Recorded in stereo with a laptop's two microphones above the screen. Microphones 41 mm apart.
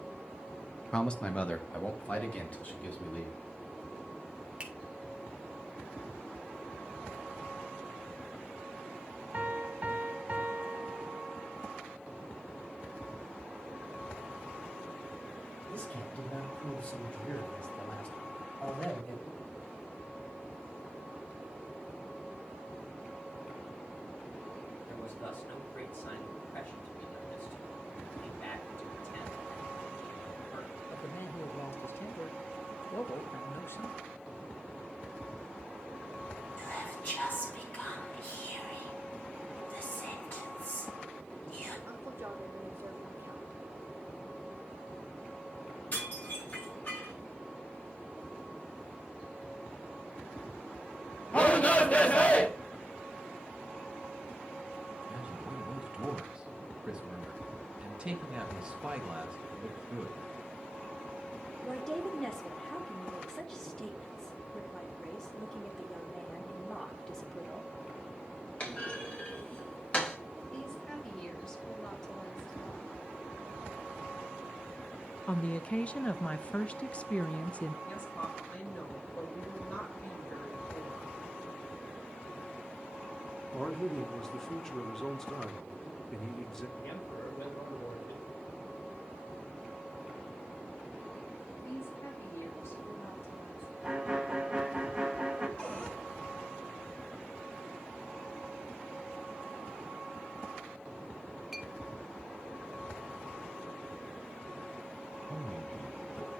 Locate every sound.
0.9 s a man speaking: 15° left (ahead or behind), 0.7 m; by 3.4 s 35° left (ahead or behind), 3 m
4.6 s a finger snap: 20° right (ahead or behind), 1.0 m
9.3 s a piano: 40° right (ahead or behind), 0.9 m
15.7 s a man speaking: 30° left (ahead or behind), 4.5 m
24.9 s a man speaking: 50° left (ahead or behind), 6 m
30.9 s a man speaking: 65° left (ahead or behind), 0.9 m
36.6 s whispering: 50° left (ahead or behind), 3 m
41.9 s a woman speaking: 75° right (ahead or behind), 1.4 m
45.9 s dishes clattering: 40° left (ahead or behind), 6.5 m
51.3 s a shout: 30° left (ahead or behind), 1.1 m
55.1 s a man speaking: 25° right (ahead or behind), 1.5 m
61.6 s a woman speaking: 15° left (ahead or behind), 2.5 m
68.6 s a clunk: 35° left (ahead or behind), 3.5 m
70.5 s a woman speaking: 15° left (ahead or behind), 3.5 m
75.3 s a woman speaking: 30° left (ahead or behind), 0.5 m
77.8 s a woman speaking: 40° left (ahead or behind), 4 m
83.5 s a man speaking: 10° left (ahead or behind), 1.5 m
86.8 s a man speaking: 75° left (ahead or behind), 3.5 m
91.6 s a woman speaking: 75° left (ahead or behind), 3 m
93.8 s a violin: 15° right (ahead or behind), 1.6 m
95.6 s a cupboard door: 30° left (ahead or behind), 2.5 m
101.5 s a clink: 5° right (ahead or behind), 0.8 m
105.3 s a man speaking: 35° left (ahead or behind), 6.5 m